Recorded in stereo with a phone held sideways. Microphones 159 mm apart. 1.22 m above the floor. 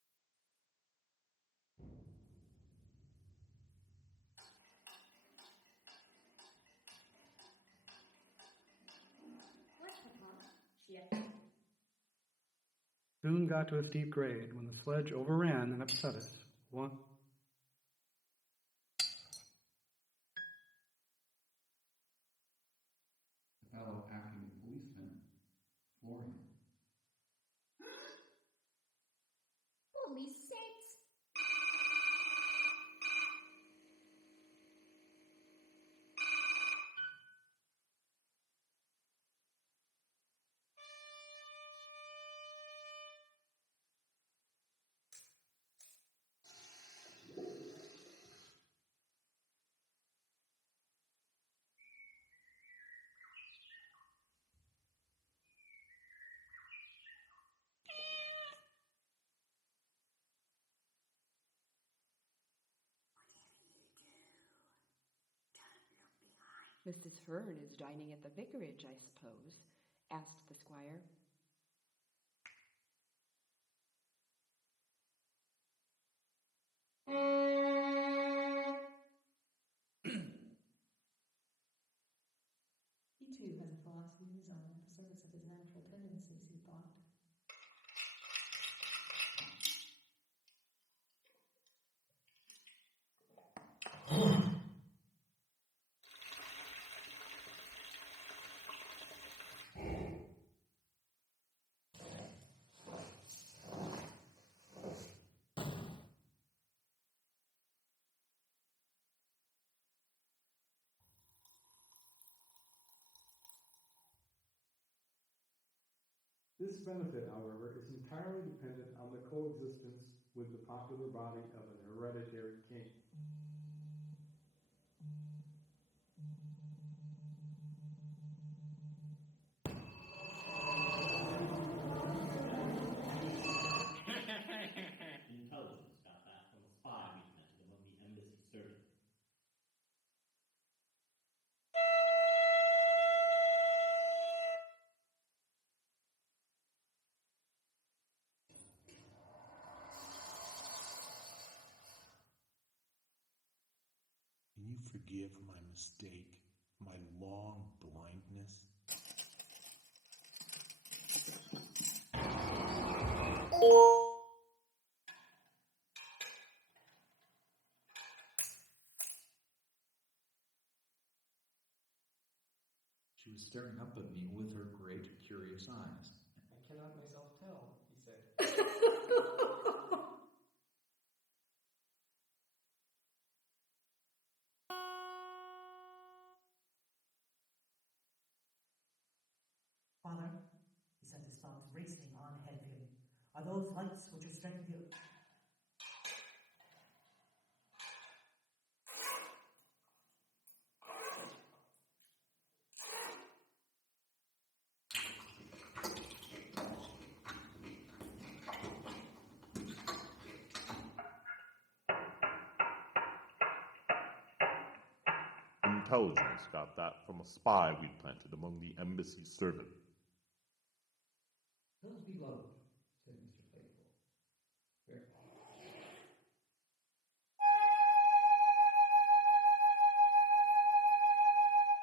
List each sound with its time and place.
1.8 s an explosion: 65° left (ahead or behind), 4 m
4.4 s ticking: 15° right (ahead or behind), 6 m
9.8 s a woman speaking: 80° left, 3 m
11.1 s a snare drum: 70° right (ahead or behind), 1.1 m
13.2 s a man speaking: 10° right (ahead or behind), 0.8 m
15.9 s breaking glass: 75° left (ahead or behind), 6.5 m
19.0 s breaking glass: centre (ahead or behind), 1.0 m
20.4 s a piano: 70° right (ahead or behind), 0.5 m
23.6 s a man speaking: 70° right (ahead or behind), 7 m
27.8 s a gasp: 10° left (ahead or behind), 7.5 m
29.9 s a woman speaking: 65° left (ahead or behind), 0.8 m
31.4 s typing on a keyboard: 85° left, 1.8 m
37.0 s a piano: 65° left (ahead or behind), 8 m
40.8 s a trumpet: 50° left (ahead or behind), 4 m
45.1 s a camera shutter: 5° left (ahead or behind), 7.5 m
46.4 s a toilet flushing: 25° left (ahead or behind), 6.5 m
51.8 s a bird: 20° right (ahead or behind), 10 m
57.9 s a cat meowing: 40° right (ahead or behind), 0.6 m
63.2 s whispering: 15° left (ahead or behind), 1.5 m
66.8 s a woman speaking: 5° right (ahead or behind), 1.0 m
72.5 s a finger snap: 20° left (ahead or behind), 1.5 m
77.1 s a violin: 50° right (ahead or behind), 2.5 m
80.0 s throat clearing: 85° right, 0.5 m
83.2 s a woman speaking: 40° left (ahead or behind), 3.5 m
87.5 s breathing: 50° left (ahead or behind), 2.5 m
93.6 s a crack: 65° right (ahead or behind), 1.3 m
96.0 s frying: 45° left (ahead or behind), 1.8 m
99.8 s breathing: 85° left, 9.5 m
101.9 s footsteps: 35° right (ahead or behind), 8 m; by 105.1 s 20° right (ahead or behind), 8 m
105.6 s an explosion: 30° left (ahead or behind), 0.5 m
111.0 s a pop: 10° left (ahead or behind), 4 m
116.6 s a man speaking: 20° left (ahead or behind), 2.5 m
122.9 s a phone buzzing: 40° left (ahead or behind), 1.4 m
129.7 s a phone ringing: 45° left (ahead or behind), 2.5 m
133.9 s laughter: 10° left (ahead or behind), 2.0 m
135.3 s a man speaking: 80° left, 7.5 m
141.7 s a flute: 45° left (ahead or behind), 0.8 m
148.5 s a sliding door: 65° left (ahead or behind), 5.5 m
154.6 s a man speaking: 40° right (ahead or behind), 0.9 m
158.9 s cutlery clinking: 50° left (ahead or behind), 0.7 m
162.1 s a bird: 50° right (ahead or behind), 6.5 m
163.5 s an alarm: 80° right, 3.5 m
165.1 s dishes clattering: 60° right (ahead or behind), 2.5 m
168.4 s a camera shutter: 10° left (ahead or behind), 1.6 m
173.2 s a man speaking: 40° right (ahead or behind), 2.5 m
176.5 s a man speaking: 30° right (ahead or behind), 5.5 m
178.4 s a giggle: 70° left (ahead or behind), 1.7 m
184.7 s a guitar: 10° right (ahead or behind), 0.5 m
190.0 s a man speaking: 15° right (ahead or behind), 4.5 m
194.9 s dishes clattering: 40° right (ahead or behind), 6 m
198.9 s a zipper: 15° left (ahead or behind), 5.5 m
204.9 s chewing: centre (ahead or behind), 7 m
211.0 s hammering: 55° right (ahead or behind), 1.7 m
215.7 s a man speaking: 25° right (ahead or behind), 0.6 m
221.8 s a man speaking: 80° left, 4 m
225.1 s a zipper: 60° left (ahead or behind), 6 m
227.4 s a flute: 50° right (ahead or behind), 4 m